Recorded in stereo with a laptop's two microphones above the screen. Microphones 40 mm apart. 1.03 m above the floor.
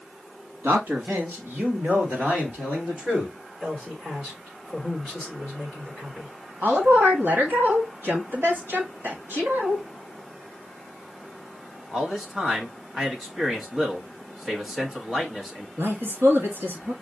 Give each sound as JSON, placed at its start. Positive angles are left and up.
{"t": 0.6, "sound": "a man speaking", "side_deg": -65, "distance_m": 2.0}
{"t": 3.6, "sound": "a man speaking", "side_deg": 5, "distance_m": 3.5}
{"t": 6.6, "sound": "a woman speaking", "side_deg": -65, "distance_m": 1.7}
{"t": 11.9, "sound": "a man speaking", "side_deg": -10, "distance_m": 1.1}
{"t": 15.8, "sound": "a man speaking", "side_deg": -70, "distance_m": 1.7}